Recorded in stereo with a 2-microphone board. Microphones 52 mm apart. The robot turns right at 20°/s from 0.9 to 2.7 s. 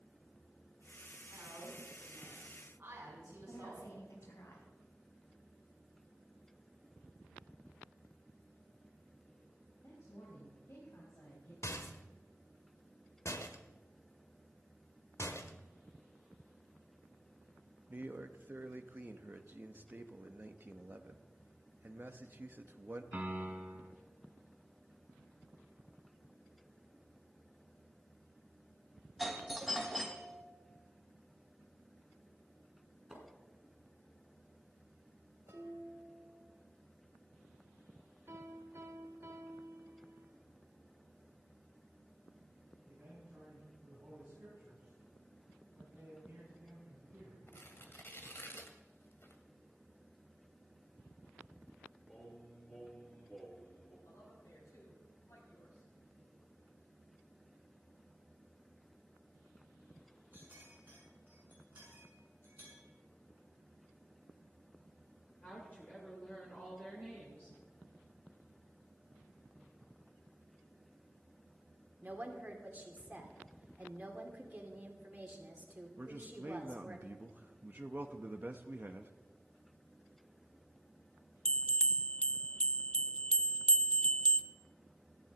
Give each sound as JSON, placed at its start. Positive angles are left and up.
{"t": 1.2, "sound": "a man speaking", "side_deg": -70, "distance_m": 8.0}
{"t": 3.5, "sound": "a woman speaking", "side_deg": 80, "distance_m": 5.0}
{"t": 9.8, "sound": "a woman speaking", "side_deg": 60, "distance_m": 4.5}
{"t": 11.6, "sound": "a rattle", "side_deg": 70, "distance_m": 1.1}
{"t": 17.9, "sound": "a man speaking", "side_deg": -40, "distance_m": 0.8}
{"t": 23.1, "sound": "a piano", "side_deg": -30, "distance_m": 1.2}
{"t": 29.2, "sound": "a doorbell", "side_deg": 0, "distance_m": 1.5}
{"t": 33.1, "sound": "a splash", "side_deg": -15, "distance_m": 3.0}
{"t": 35.5, "sound": "dishes clattering", "side_deg": -55, "distance_m": 3.0}
{"t": 38.3, "sound": "a piano", "side_deg": -55, "distance_m": 1.8}
{"t": 42.9, "sound": "a man speaking", "side_deg": -30, "distance_m": 5.5}
{"t": 47.5, "sound": "tearing paper", "side_deg": 45, "distance_m": 1.5}
{"t": 52.1, "sound": "singing", "side_deg": 30, "distance_m": 5.0}
{"t": 54.0, "sound": "a man speaking", "side_deg": 80, "distance_m": 6.5}
{"t": 60.3, "sound": "a clink", "side_deg": -35, "distance_m": 7.0}
{"t": 65.4, "sound": "a woman speaking", "side_deg": 25, "distance_m": 3.0}
{"t": 72.0, "sound": "a woman speaking", "side_deg": -35, "distance_m": 2.0}
{"t": 76.0, "sound": "a man speaking", "side_deg": -40, "distance_m": 0.8}
{"t": 81.5, "sound": "a bell", "side_deg": 25, "distance_m": 0.5}